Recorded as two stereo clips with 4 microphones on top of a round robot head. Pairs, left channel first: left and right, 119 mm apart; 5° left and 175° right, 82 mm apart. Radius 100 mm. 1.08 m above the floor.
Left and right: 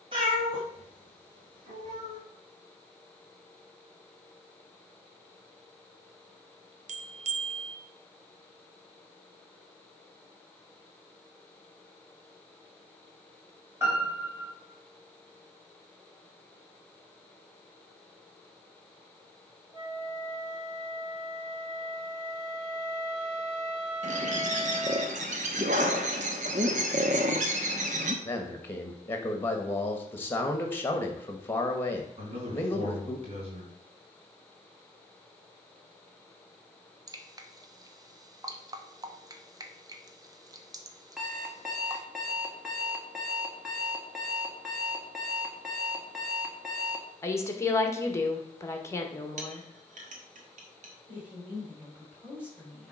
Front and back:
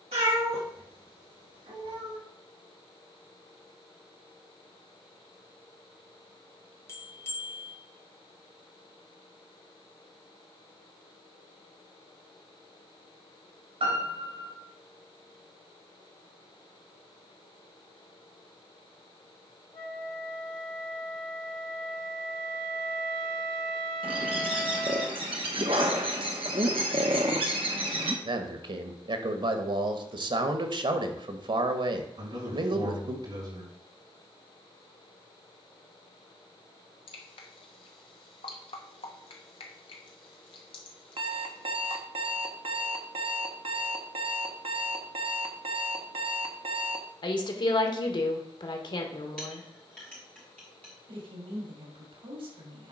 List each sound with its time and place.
0.1 s a cat meowing: 145° right, 1.8 m; by 2.2 s 155° right, 3.5 m
6.9 s a bell: 65° right, 0.6 m
13.8 s a piano: 165° right, 5 m
19.7 s a flute: 5° left, 3.5 m
24.0 s a bird: 130° right, 0.7 m
28.2 s a man speaking: 165° left, 1.3 m
32.2 s a man speaking: 135° right, 4 m
37.1 s dripping: 30° right, 0.8 m
41.2 s an alarm clock: straight behind, 0.8 m
47.2 s a woman speaking: 25° left, 1.7 m
49.4 s a clink: 75° right, 1.8 m
51.1 s a woman speaking: 170° right, 3.5 m